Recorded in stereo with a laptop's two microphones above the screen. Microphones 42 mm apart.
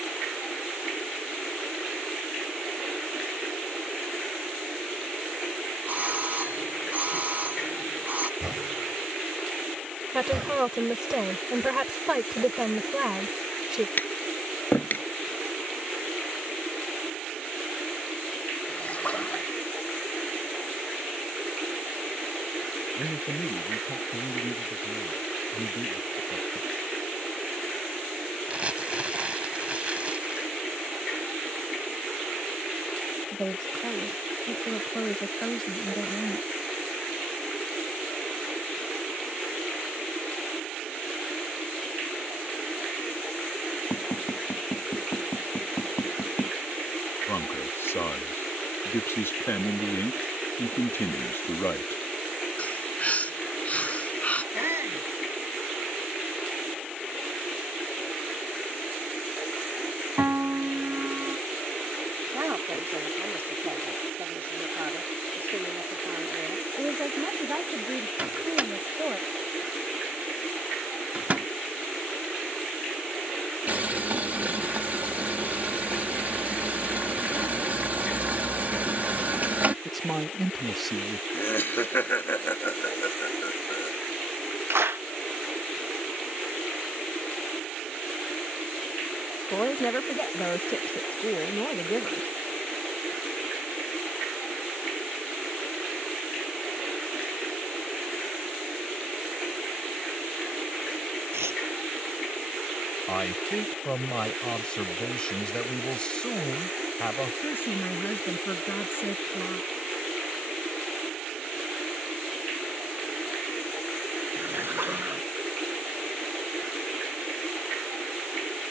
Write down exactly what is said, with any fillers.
Captain Carleton must stay, and perhaps fight to defend the flag. She... And for me, we talked down the middle of the road, and the beat was picked up. But it's cold. Its little clothes are frozen and don't want it. Bronca sighs, dips his pen in the ink, and continues to write. Now, for example, Mister Kegel, said Missus Micawber, swinging up the found air, it was as much as I could do to clean this fort. It's my intimacy with... Boys never forget those tips at school, nor the givers. I think from my observations that we will soon have a... Percy, my husband, for God's sake, fly.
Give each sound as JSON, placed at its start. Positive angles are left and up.
{"t": 5.9, "sound": "a doorbell", "side_deg": -40}
{"t": 8.4, "sound": "knocking", "side_deg": -20}
{"t": 10.1, "sound": "a woman speaking", "side_deg": -20}
{"t": 14.0, "sound": "tapping", "side_deg": 50}
{"t": 18.7, "sound": "a splash", "side_deg": 35}
{"t": 23.0, "sound": "a man speaking", "side_deg": 35}
{"t": 28.5, "sound": "crumpling", "side_deg": -30}
{"t": 33.3, "sound": "a woman speaking", "side_deg": 15}
{"t": 43.9, "sound": "tapping", "side_deg": 75}
{"t": 47.3, "sound": "a man speaking", "side_deg": 70}
{"t": 52.6, "sound": "a bird", "side_deg": 35}
{"t": 54.5, "sound": "a shout", "side_deg": -80}
{"t": 60.2, "sound": "a piano", "side_deg": -50}
{"t": 62.3, "sound": "a woman speaking", "side_deg": -65}
{"t": 66.8, "sound": "a woman speaking", "side_deg": -35}
{"t": 68.2, "sound": "a microwave", "side_deg": -35}
{"t": 73.7, "sound": "boiling", "side_deg": -40}
{"t": 79.8, "sound": "a man speaking", "side_deg": 0}
{"t": 81.3, "sound": "laughter", "side_deg": 60}
{"t": 84.7, "sound": "a clap", "side_deg": -65}
{"t": 89.5, "sound": "a woman speaking", "side_deg": 35}
{"t": 101.3, "sound": "tearing paper", "side_deg": -75}
{"t": 103.1, "sound": "a man speaking", "side_deg": 20}
{"t": 107.4, "sound": "a woman speaking", "side_deg": 55}
{"t": 114.4, "sound": "a splash", "side_deg": -55}